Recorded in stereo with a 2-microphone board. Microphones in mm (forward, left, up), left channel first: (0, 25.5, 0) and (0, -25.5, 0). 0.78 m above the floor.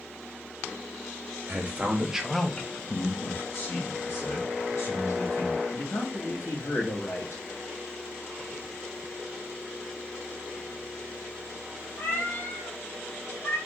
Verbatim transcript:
had found a child. Mm-hmm. See, so, so you not believe he heard aright.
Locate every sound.
1.5 s a man speaking: 35° right (ahead or behind), 1.1 m; by 5.6 s 65° left (ahead or behind), 2.5 m
5.7 s a man speaking: 65° left (ahead or behind), 1.5 m
12.0 s a cat meowing: 55° left (ahead or behind), 1.9 m